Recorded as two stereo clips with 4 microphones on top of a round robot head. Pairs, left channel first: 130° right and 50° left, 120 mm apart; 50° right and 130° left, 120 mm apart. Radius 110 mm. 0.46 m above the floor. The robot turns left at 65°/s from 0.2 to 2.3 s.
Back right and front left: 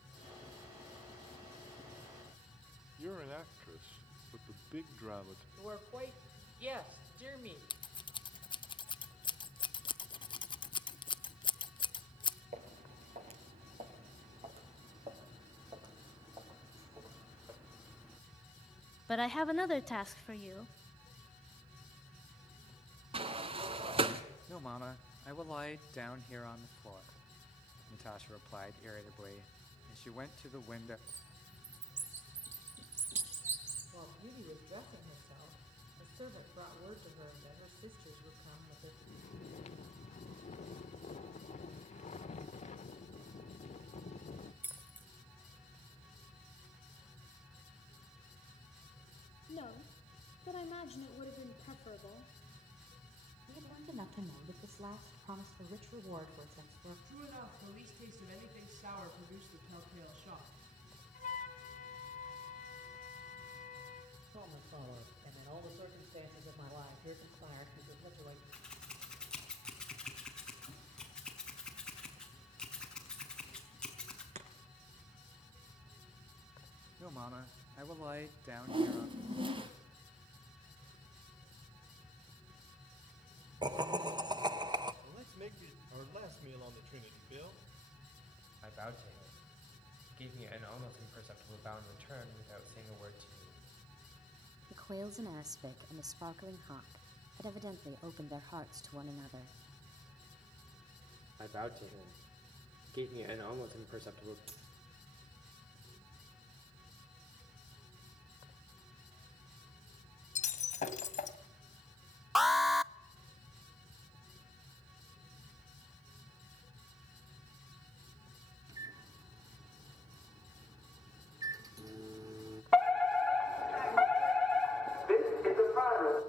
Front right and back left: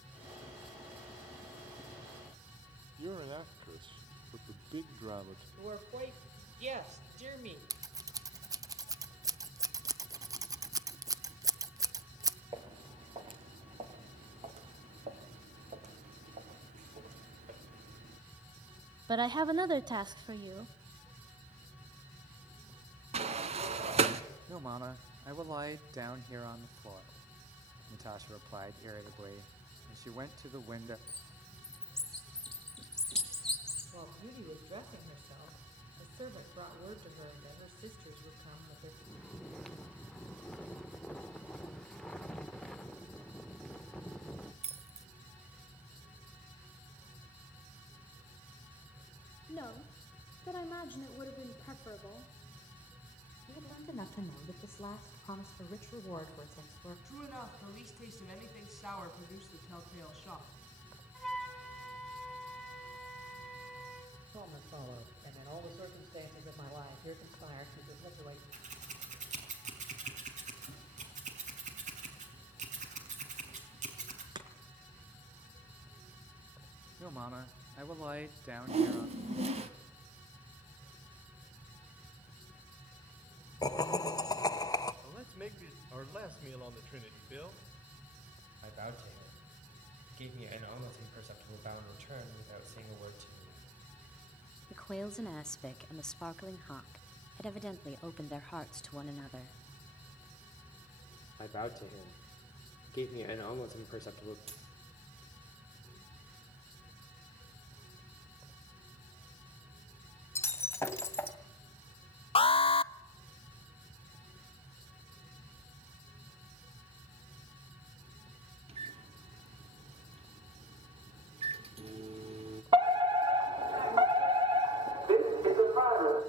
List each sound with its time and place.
3.0 s a man speaking: 120° left, 1.0 m
5.6 s a woman speaking: 125° left, 2.5 m
7.7 s scissors: 175° right, 0.9 m
12.5 s footsteps: 75° left, 3.5 m; by 18.2 s 125° left, 3 m
19.1 s a woman speaking: 140° left, 0.8 m
23.1 s a sliding door: 95° left, 1.1 m
24.5 s a man speaking: 145° left, 1.0 m
31.1 s a bird: 35° left, 5.5 m
33.9 s a woman speaking: 90° left, 2.5 m
39.0 s snoring: 135° right, 1.0 m
44.6 s keys jangling: 120° left, 1.2 m
49.5 s a woman speaking: 120° right, 1.5 m
53.5 s a woman speaking: 20° left, 2.5 m
57.0 s a woman speaking: 45° left, 4 m
61.1 s a flute: 140° right, 3 m
64.3 s a man speaking: 80° left, 3 m
68.5 s scissors: 145° left, 5 m
74.3 s chopping: 75° left, 3 m
77.0 s a man speaking: 75° left, 1.2 m
78.7 s a whoosh: 95° left, 2 m
83.6 s laughter: 5° left, 1.5 m
85.0 s a man speaking: 50° left, 2.5 m
88.6 s a man speaking: 125° left, 3.5 m
94.7 s a woman speaking: 30° left, 1.0 m
101.4 s a man speaking: 5° left, 1.4 m
104.5 s a dropped coin: 90° left, 4 m
110.3 s breaking glass: 120° right, 1.9 m
112.3 s an alarm: 40° right, 0.7 m
118.7 s a microwave: 105° left, 1.0 m
122.7 s a fire alarm: 140° left, 3 m